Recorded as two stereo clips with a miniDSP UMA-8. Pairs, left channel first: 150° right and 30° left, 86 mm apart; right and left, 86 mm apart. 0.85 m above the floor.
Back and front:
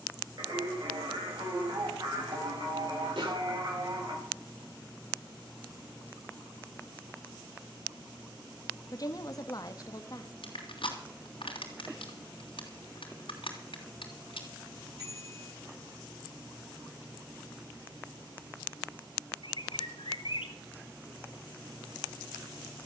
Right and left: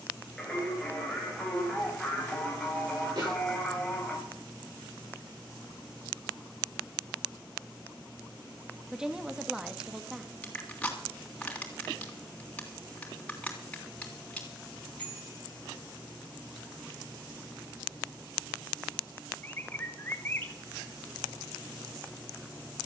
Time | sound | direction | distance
0.4 | singing | 5° right | 4 m
3.2 | a snare drum | 50° left | 9.5 m
8.9 | a woman speaking | 175° left | 1.2 m
10.4 | crushing | 165° right | 3 m
15.0 | a bicycle bell | 15° right | 6.5 m
19.4 | a bird | 160° right | 1.6 m